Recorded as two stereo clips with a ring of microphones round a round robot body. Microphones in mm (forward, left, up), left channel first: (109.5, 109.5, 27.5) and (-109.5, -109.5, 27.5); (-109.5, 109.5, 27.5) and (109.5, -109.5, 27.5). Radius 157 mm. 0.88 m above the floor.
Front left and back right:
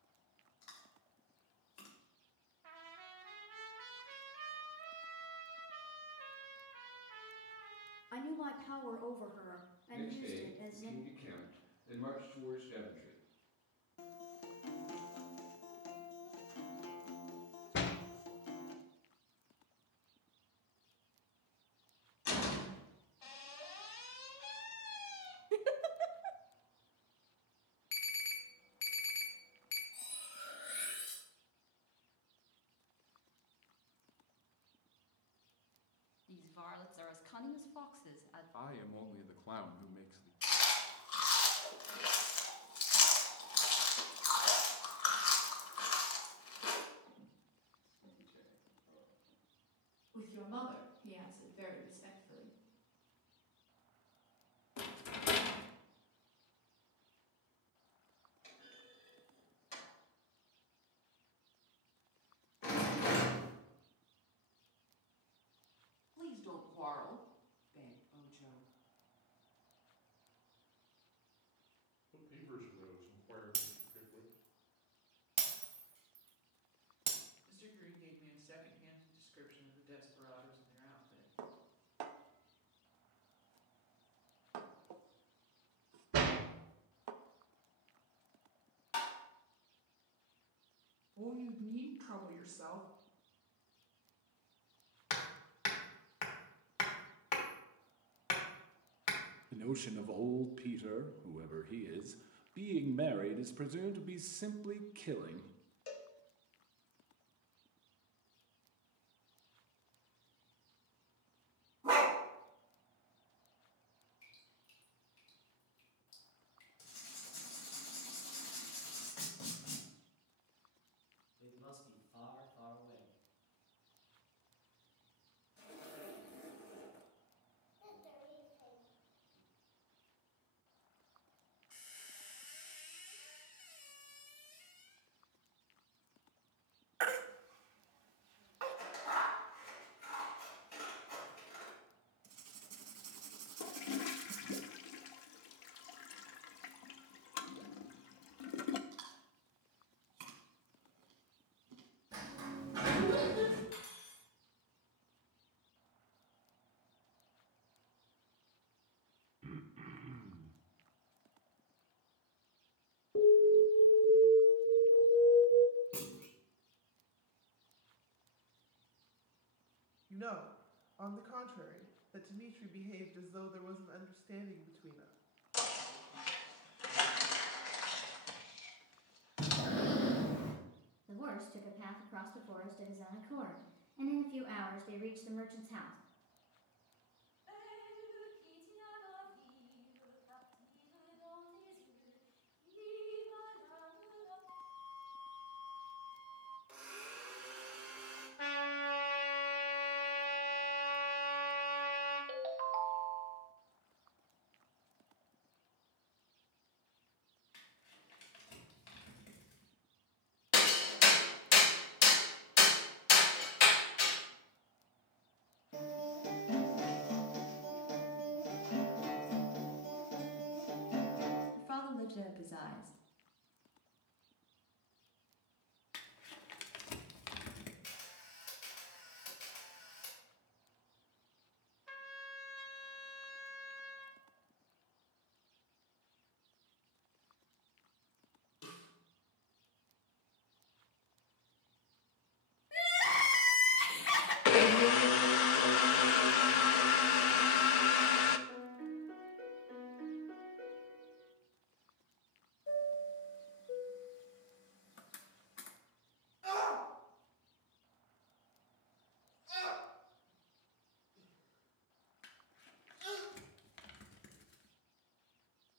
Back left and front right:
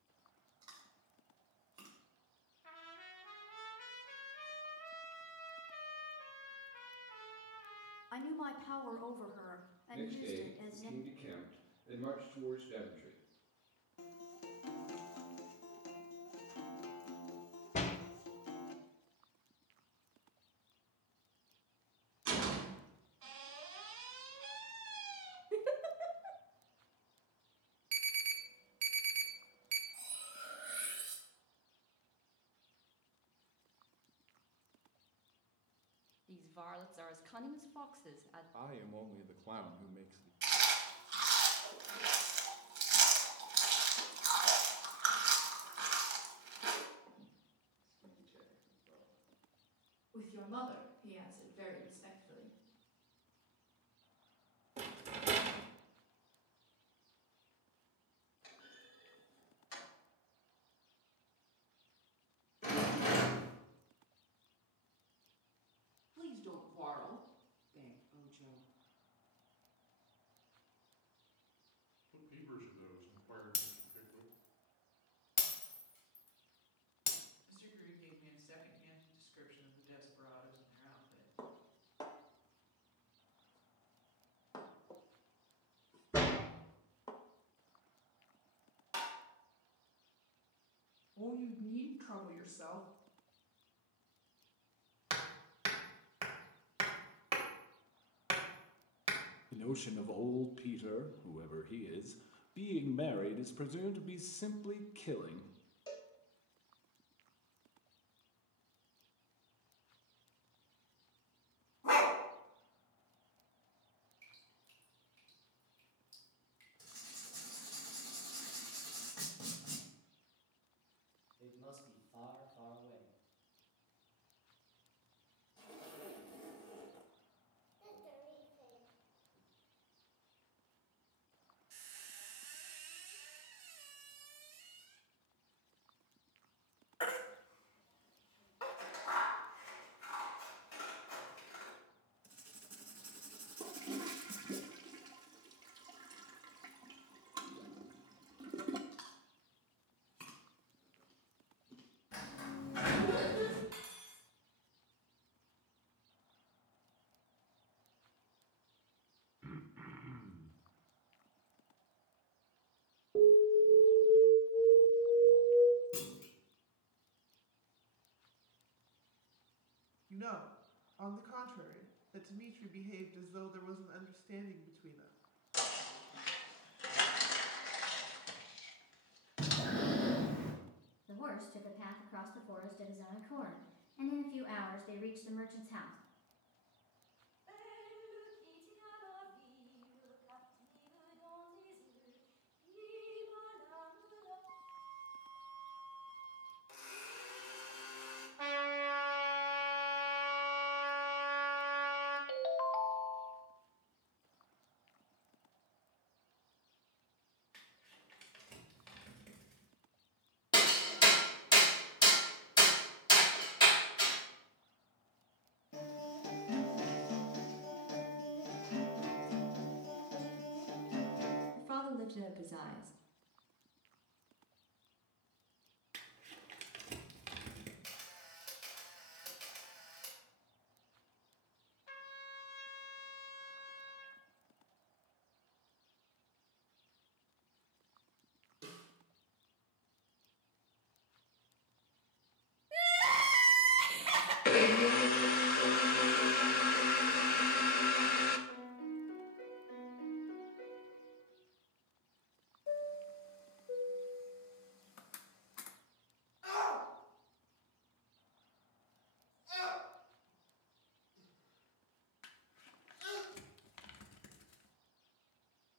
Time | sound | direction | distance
0.6 | chewing | 35° left | 1.3 m
2.6 | a trumpet | 160° right | 1.8 m
8.1 | a woman speaking | 110° left | 1.2 m
9.9 | a man speaking | 25° left | 4.5 m
14.0 | a guitar | 90° left | 0.7 m
17.7 | a door slam | 80° left | 0.5 m
22.2 | a door slam | 5° left | 1.4 m
25.5 | a giggle | 130° right | 0.5 m
27.9 | an alarm | 15° left | 1.0 m
29.9 | cutlery clinking | 35° left | 2.5 m
36.3 | a woman speaking | 45° left | 0.9 m
38.5 | a man speaking | 15° left | 0.6 m
40.4 | chewing | 5° left | 1.1 m
47.1 | a squeak | 45° left | 2.0 m
50.1 | a woman speaking | 55° left | 4 m
54.8 | a rattle | 20° left | 0.7 m
58.4 | a clunk | 115° left | 3.5 m
62.6 | a rattle | 65° left | 2.5 m
66.2 | a woman speaking | 20° left | 3 m
72.1 | a man speaking | 100° left | 4.5 m
73.5 | breaking glass | 155° left | 1.3 m
77.5 | a woman speaking | 125° left | 3 m
81.4 | dishes clattering | 145° right | 0.6 m
86.1 | a door slam | 145° right | 1.8 m
88.9 | tapping | 35° left | 2 m
91.2 | a woman speaking | 175° right | 1.7 m
95.1 | hammering | 25° left | 1.5 m
99.5 | a man speaking | 175° right | 0.6 m
105.9 | a cowbell | 55° left | 1.0 m
111.8 | a dog barking | 150° left | 3.5 m
114.2 | dripping | 55° left | 3 m
116.8 | writing | 55° left | 3.5 m
121.4 | a man speaking | 20° left | 4.5 m
125.6 | a zipper | 70° left | 1.1 m
127.8 | a child speaking | 45° left | 3.5 m
131.7 | a squeak | 15° right | 0.8 m
137.0 | a baby crying | 150° right | 0.7 m
138.6 | scissors | 110° left | 3 m
142.2 | writing | 125° right | 1.2 m
143.6 | a toilet flushing | 35° left | 0.5 m
148.9 | chewing | 140° right | 1.3 m
152.1 | a sliding door | 150° left | 1.9 m
153.7 | cutlery clinking | 35° left | 3.5 m
159.4 | throat clearing | 115° right | 0.6 m
163.2 | an alarm | 60° left | 2.5 m
165.9 | a clunk | 125° left | 0.8 m
170.1 | a woman speaking | 60° right | 0.8 m
175.5 | knocking | 85° left | 1.1 m
179.4 | breathing | 50° left | 3 m
181.1 | a woman speaking | 150° left | 1.5 m
187.5 | dripping | 35° left | 1.7 m
194.5 | a flute | straight ahead | 0.6 m
196.7 | a blender | 140° left | 1.5 m
198.4 | a trumpet | 35° left | 2.5 m
202.3 | a ringtone | 160° left | 0.7 m
207.5 | crumpling | 45° left | 2 m
210.5 | hammering | 60° left | 1.1 m
215.7 | a guitar | 90° left | 4 m
221.6 | a woman speaking | 10° left | 1.6 m
225.9 | crumpling | 20° left | 0.6 m
227.8 | a camera shutter | 45° left | 2.5 m
231.9 | a trumpet | 135° left | 1.6 m
238.6 | a snare drum | 15° left | 4 m
242.7 | crying | 20° left | 0.9 m
244.4 | a blender | 70° left | 0.5 m
248.5 | a piano | 140° left | 2 m
252.7 | a chime | 100° left | 0.5 m
256.4 | a shout | 115° left | 3 m
262.2 | crumpling | 100° left | 0.6 m